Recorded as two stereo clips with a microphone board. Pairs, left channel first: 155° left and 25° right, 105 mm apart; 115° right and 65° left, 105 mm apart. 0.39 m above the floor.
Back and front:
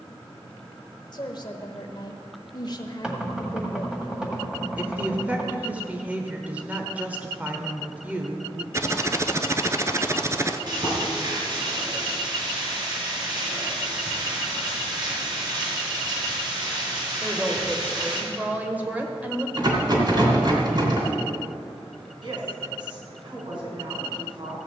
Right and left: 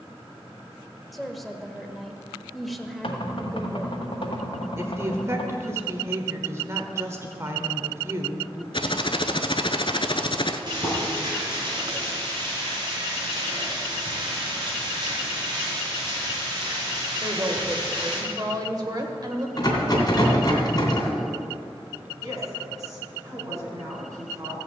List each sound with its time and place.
1.1 s a woman speaking: 160° left, 1.1 m
3.0 s knocking: 105° right, 1.8 m
4.8 s a woman speaking: 40° left, 1.1 m
8.7 s typing on a keyboard: 80° right, 0.8 m
10.7 s frying: 25° left, 4 m
17.2 s a woman speaking: 45° left, 1.6 m
19.6 s a rattle: 65° right, 2.5 m
22.2 s a woman speaking: 15° left, 4.5 m